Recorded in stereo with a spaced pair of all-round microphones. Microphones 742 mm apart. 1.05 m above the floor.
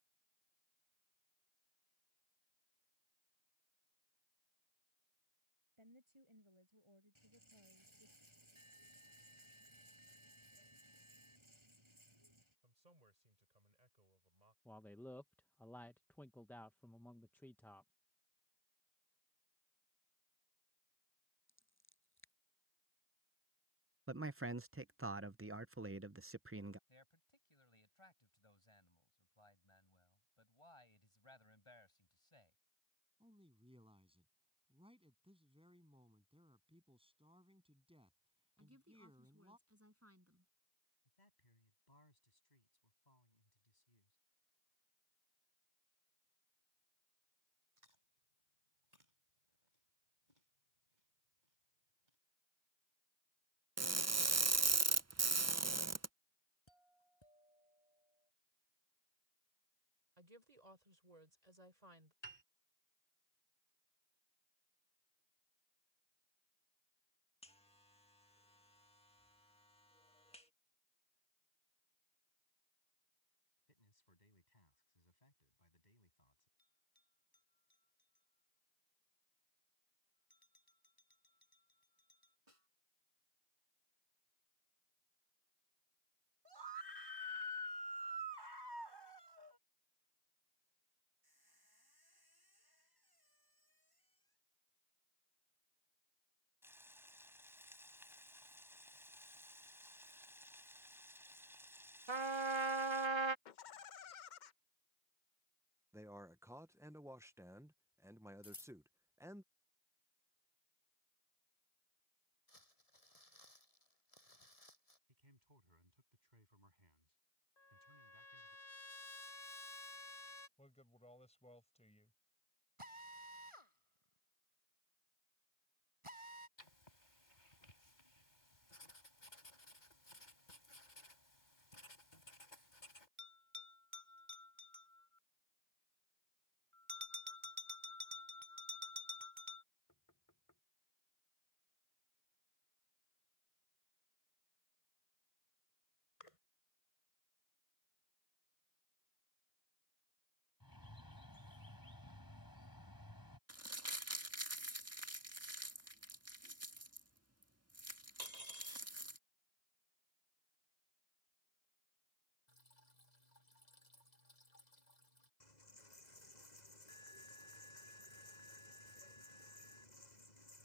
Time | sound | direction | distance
5.8 | a woman speaking | 40° right (ahead or behind) | ?
7.2 | a dropped coin | 40° right (ahead or behind) | ?
12.6 | a man speaking | 70° right (ahead or behind) | ?
14.7 | a man speaking | 5° left (ahead or behind) | ?
21.5 | scissors | 15° left (ahead or behind) | ?
24.1 | a man speaking | 20° right (ahead or behind) | ?
26.9 | a man speaking | 40° left (ahead or behind) | ?
33.2 | a man speaking | 5° right (ahead or behind) | ?
38.6 | a woman speaking | 20° right (ahead or behind) | ?
41.0 | a man speaking | 75° left (ahead or behind) | ?
47.8 | chewing | 85° right | ?
53.8 | crushing | 25° right (ahead or behind) | ?
56.7 | a doorbell | 35° left (ahead or behind) | ?
60.2 | a woman speaking | 60° right (ahead or behind) | ?
62.2 | a piano | 35° left (ahead or behind) | ?
67.4 | a buzzer | 10° left (ahead or behind) | ?
73.7 | a man speaking | 75° left (ahead or behind) | ?
76.6 | a bell | 30° left (ahead or behind) | ?
82.5 | a snare drum | 45° right (ahead or behind) | ?
86.5 | a scream | 35° right (ahead or behind) | ?
91.2 | a squeak | 30° right (ahead or behind) | ?
96.6 | frying | 5° right (ahead or behind) | ?
102.1 | a trumpet | 40° right (ahead or behind) | ?
103.5 | laughter | 80° left | ?
105.9 | a man speaking | 5° right (ahead or behind) | ?
108.4 | scissors | 35° left (ahead or behind) | ?
112.5 | crumpling | 50° left (ahead or behind) | ?
115.1 | a man speaking | 80° right | ?
117.6 | a trumpet | 65° left (ahead or behind) | ?
120.6 | a man speaking | 10° left (ahead or behind) | ?
122.8 | a drill | 40° right (ahead or behind) | ?
126.6 | writing | 85° left | ?
133.2 | a bell | 40° right (ahead or behind) | ?
139.9 | knocking | 25° left (ahead or behind) | ?
146.2 | a splash | 45° left (ahead or behind) | ?
150.6 | a bird | 30° left (ahead or behind) | ?
153.5 | crumpling | 20° right (ahead or behind) | ?
158.2 | cutlery clinking | 60° right (ahead or behind) | ?
162.5 | dripping | 65° left (ahead or behind) | ?
165.4 | a dropped coin | 70° left (ahead or behind) | ?